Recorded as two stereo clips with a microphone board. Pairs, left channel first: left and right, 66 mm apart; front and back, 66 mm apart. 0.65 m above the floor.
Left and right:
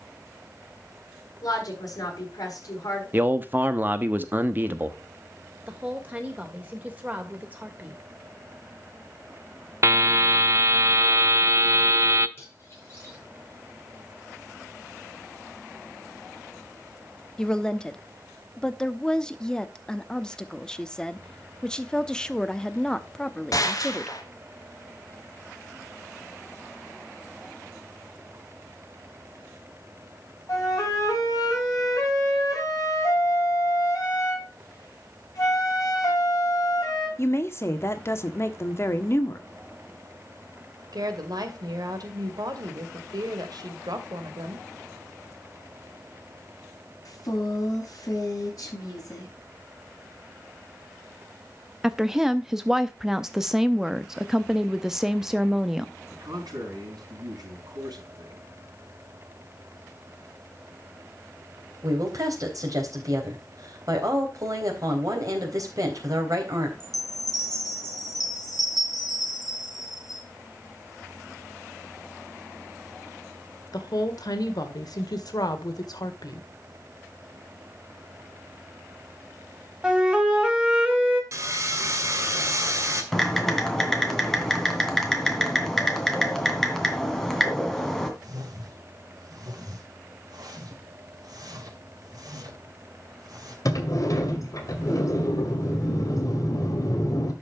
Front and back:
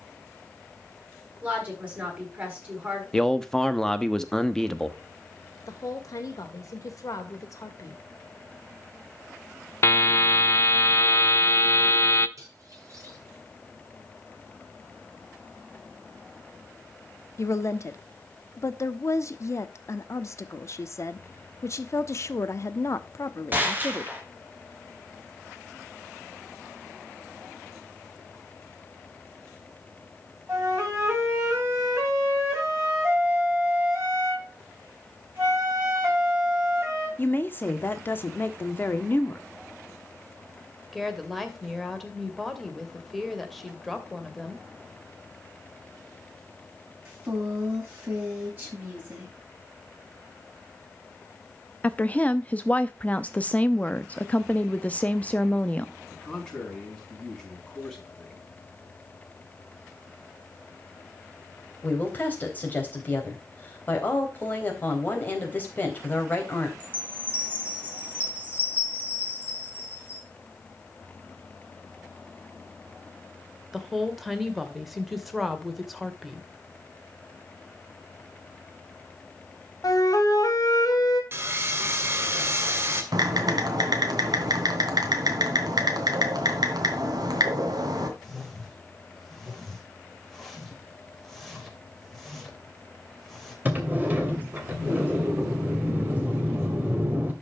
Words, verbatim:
Logic must not be pressed too hard. The old farm lobby was unbeatable. The whole tiny body seemed to throb with its heartbeat. He relented. But there was yet an obstacle, she said, which she felt assured I had not properly considered. You may say that doesn't make them very numerous. Scared the life near out of me body with the fear that she'd drop one of them. Full fridge music. After him, his wife pronounced the same words, accompanied with the same ceremonial. The contrary is the usual course of things. We will test it, suggested the other, by all pulling upon one end of this bench with our right arm. The whole tiny body seemed to throb with its heartbeat.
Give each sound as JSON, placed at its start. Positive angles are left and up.
{"t": 1.4, "sound": "a woman speaking", "azimuth_deg": 120, "distance_m": 6.5}
{"t": 3.1, "sound": "a man speaking", "azimuth_deg": -75, "distance_m": 1.0}
{"t": 5.7, "sound": "a woman speaking", "azimuth_deg": -25, "distance_m": 3.0}
{"t": 9.8, "sound": "a buzzer", "azimuth_deg": -45, "distance_m": 0.7}
{"t": 12.4, "sound": "cutlery clinking", "azimuth_deg": 140, "distance_m": 5.5}
{"t": 17.4, "sound": "a woman speaking", "azimuth_deg": 15, "distance_m": 0.9}
{"t": 23.5, "sound": "a gunshot", "azimuth_deg": 120, "distance_m": 2.5}
{"t": 30.5, "sound": "a flute", "azimuth_deg": 125, "distance_m": 5.5}
{"t": 37.2, "sound": "a woman speaking", "azimuth_deg": 50, "distance_m": 1.4}
{"t": 40.9, "sound": "a woman speaking", "azimuth_deg": -90, "distance_m": 2.0}
{"t": 47.0, "sound": "a woman speaking", "azimuth_deg": 125, "distance_m": 6.5}
{"t": 51.8, "sound": "a woman speaking", "azimuth_deg": -20, "distance_m": 0.6}
{"t": 56.1, "sound": "a man speaking", "azimuth_deg": -85, "distance_m": 4.5}
{"t": 61.8, "sound": "a woman speaking", "azimuth_deg": -60, "distance_m": 3.5}
{"t": 66.8, "sound": "a chime", "azimuth_deg": 115, "distance_m": 3.0}
{"t": 73.7, "sound": "a woman speaking", "azimuth_deg": 95, "distance_m": 2.0}
{"t": 79.8, "sound": "a flute", "azimuth_deg": -15, "distance_m": 1.8}
{"t": 81.3, "sound": "sawing", "azimuth_deg": -130, "distance_m": 2.0}
{"t": 83.1, "sound": "typing on a keyboard", "azimuth_deg": 175, "distance_m": 2.5}
{"t": 88.2, "sound": "a whoosh", "azimuth_deg": -85, "distance_m": 3.0}
{"t": 93.7, "sound": "a sliding door", "azimuth_deg": 120, "distance_m": 2.0}